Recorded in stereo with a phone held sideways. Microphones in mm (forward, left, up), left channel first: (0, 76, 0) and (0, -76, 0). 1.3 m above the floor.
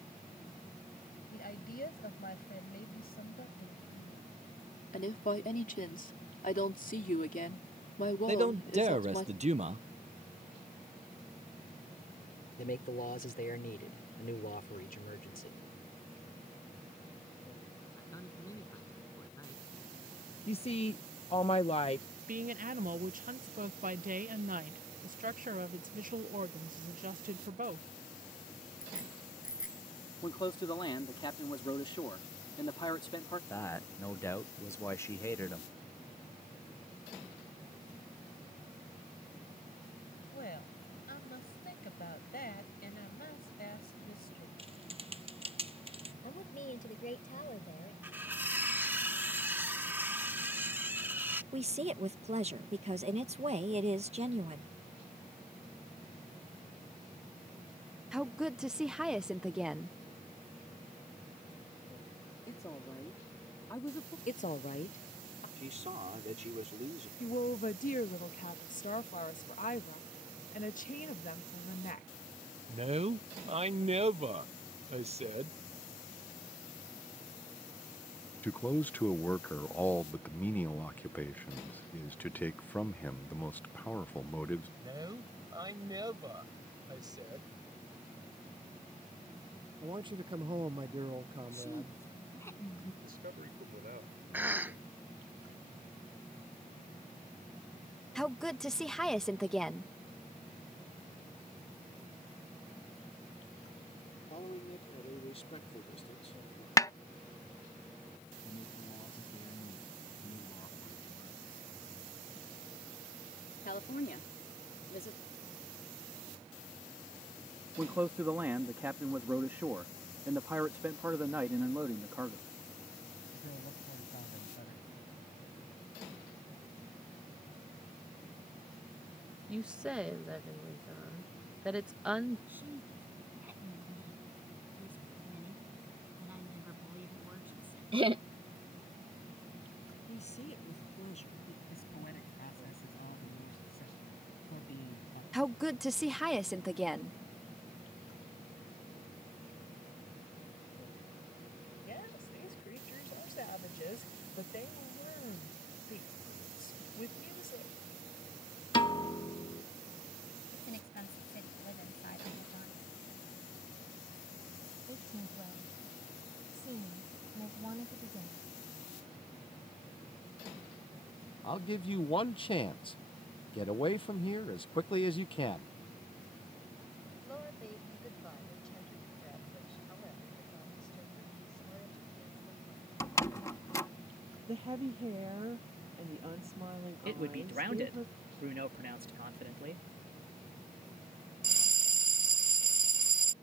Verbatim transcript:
The ideas of my friend may be summed up in you. And if by any chance I don't see you again, my woe They don't dare arrest my... the Duma. They make the laws as they are needed, a new law for each emergency. You see, all my life, being an animal which hunts both by day and night, the structure of its visual organs is adjusted for both. When close to the land, the captain was rowed ashore, and the pirate spent part... That, no doubt, was why she hated him. Well, I must think about that, and I must ask Mister Come with me into the great tower, Barret. We see it with pleasure, because in its way it is genuine. How good to see Hyacinth again. It's all right. I was a... It's all right. She saw that she was losing. He wove a dear little cap of starflowers for Iva, and a chain of them for her neck. No, I never, I said. To close to a worker all but the menial occupations is to take from him the most powerful motives. No, I never, I said. I want you to come home, my dear old comrade. Discovery from without. How good to see Hyacinth again. Following it at a respectful distance. California. Missus When close to the land, the captain was rowed ashore, and the pirate spent part of the night in unloading the cargo. You say, Leavenworth, that it's un... We see it with pleasure. This poetic process is all the use of such for being... How good to see Hyacinth again. Yes, these creatures are savages, but they will learn to speak with music. It's an expensive city to live inside all the time. Fifteenth round. Scene. Make one at the beginning. I'll give you one chance. Get away from here as quickly as you can. Laura bade me goodbye with tender regret, which, however, did not disturb her peace or the heavy hair and the unsmiling eyes. It would be drowned, Bruno pronounced confidently.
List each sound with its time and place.
1.3 s a woman speaking: 85° left
4.9 s a woman speaking: 65° left (ahead or behind)
8.3 s a man speaking: 50° right (ahead or behind)
12.6 s a man speaking: 75° left (ahead or behind)
18.0 s a man speaking: 20° left (ahead or behind)
20.5 s a woman speaking: 40° left (ahead or behind)
22.3 s a woman speaking: 65° right (ahead or behind)
28.8 s a bicycle bell: 65° left (ahead or behind)
30.2 s a man speaking: 30° left (ahead or behind)
33.5 s a man speaking: 15° left (ahead or behind)
40.3 s a woman speaking: 90° left
44.6 s typing on a keyboard: 40° right (ahead or behind)
46.2 s a woman speaking: 60° left (ahead or behind)
48.0 s cutlery clinking: 15° right (ahead or behind)
51.5 s a woman speaking: 45° right (ahead or behind)
58.1 s a woman speaking: 5° right (ahead or behind)
62.5 s a woman speaking: 20° left (ahead or behind)
64.3 s a woman speaking: 55° left (ahead or behind)
65.6 s a man speaking: 50° right (ahead or behind)
67.2 s a woman speaking: 60° left (ahead or behind)
72.7 s a man speaking: 45° right (ahead or behind)
78.4 s a man speaking: 10° left (ahead or behind)
84.8 s a man speaking: 25° right (ahead or behind)
89.8 s a man speaking: 30° right (ahead or behind)
91.5 s a woman speaking: 15° left (ahead or behind)
93.0 s a man speaking: 80° right
94.3 s a cough: 10° right (ahead or behind)
98.2 s a woman speaking: 5° left (ahead or behind)
104.3 s a man speaking: 45° left (ahead or behind)
106.8 s a snare drum: 20° left (ahead or behind)
108.4 s a man speaking: 35° left (ahead or behind)
113.7 s a woman speaking: 70° left (ahead or behind)
117.8 s a man speaking: 15° right (ahead or behind)
123.3 s a man speaking: 85° left
129.5 s a woman speaking: 5° right (ahead or behind)
132.5 s a woman speaking: 10° right (ahead or behind)
137.9 s laughter: 35° right (ahead or behind)
140.1 s a woman speaking: 45° left (ahead or behind)
141.7 s a man speaking: 85° left
145.3 s a woman speaking: centre (ahead or behind)
151.8 s a woman speaking: 70° left (ahead or behind)
158.7 s a piano: 30° left (ahead or behind)
160.5 s a woman speaking: 80° left
164.9 s a woman speaking: 20° right (ahead or behind)
171.4 s a man speaking: 35° left (ahead or behind)
177.2 s a woman speaking: 5° left (ahead or behind)
183.0 s a door slam: 20° left (ahead or behind)
184.5 s a woman speaking: 40° right (ahead or behind)
187.1 s a man speaking: 85° right
191.4 s a bell: 65° left (ahead or behind)